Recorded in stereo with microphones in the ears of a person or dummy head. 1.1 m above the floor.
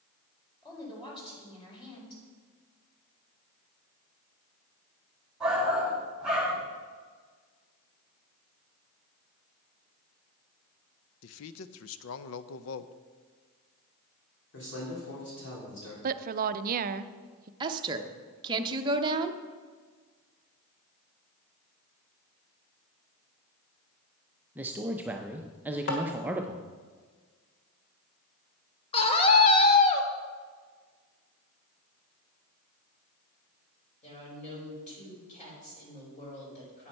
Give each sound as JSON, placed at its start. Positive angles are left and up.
{"t": 0.6, "sound": "a woman speaking", "side_deg": 25, "distance_m": 4.5}
{"t": 5.4, "sound": "a shout", "side_deg": -5, "distance_m": 3.5}
{"t": 11.2, "sound": "a man speaking", "side_deg": 75, "distance_m": 0.6}
{"t": 14.5, "sound": "a man speaking", "side_deg": 60, "distance_m": 3.5}
{"t": 16.0, "sound": "a woman speaking", "side_deg": -45, "distance_m": 0.5}
{"t": 17.6, "sound": "a woman speaking", "side_deg": -25, "distance_m": 0.7}
{"t": 24.6, "sound": "a man speaking", "side_deg": -10, "distance_m": 0.6}
{"t": 25.9, "sound": "tapping", "side_deg": 50, "distance_m": 1.7}
{"t": 28.9, "sound": "a scream", "side_deg": 30, "distance_m": 1.7}
{"t": 34.0, "sound": "a woman speaking", "side_deg": 35, "distance_m": 5.0}